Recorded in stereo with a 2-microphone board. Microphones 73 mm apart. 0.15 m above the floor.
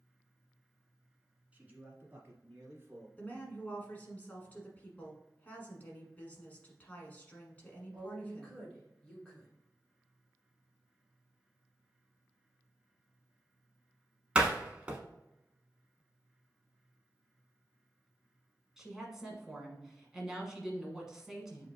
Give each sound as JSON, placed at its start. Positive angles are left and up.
{"t": 1.5, "sound": "a man speaking", "side_deg": -20, "distance_m": 1.2}
{"t": 3.2, "sound": "a woman speaking", "side_deg": 20, "distance_m": 1.3}
{"t": 7.9, "sound": "a woman speaking", "side_deg": -10, "distance_m": 1.6}
{"t": 14.3, "sound": "a door slam", "side_deg": -15, "distance_m": 0.8}
{"t": 18.8, "sound": "a woman speaking", "side_deg": -5, "distance_m": 1.2}